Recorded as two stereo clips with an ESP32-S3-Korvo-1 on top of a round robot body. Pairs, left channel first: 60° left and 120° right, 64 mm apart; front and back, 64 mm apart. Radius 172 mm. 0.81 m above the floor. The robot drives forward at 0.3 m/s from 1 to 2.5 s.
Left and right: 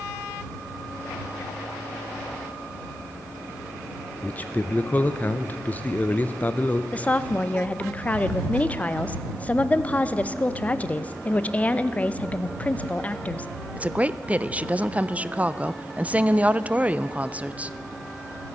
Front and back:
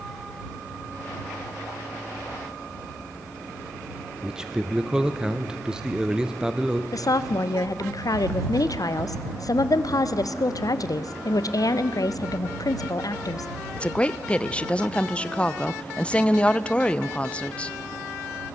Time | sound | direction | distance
4.2 | a man speaking | 110° left | 0.6 m
6.9 | a woman speaking | 5° right | 0.6 m
13.8 | a woman speaking | 65° right | 0.5 m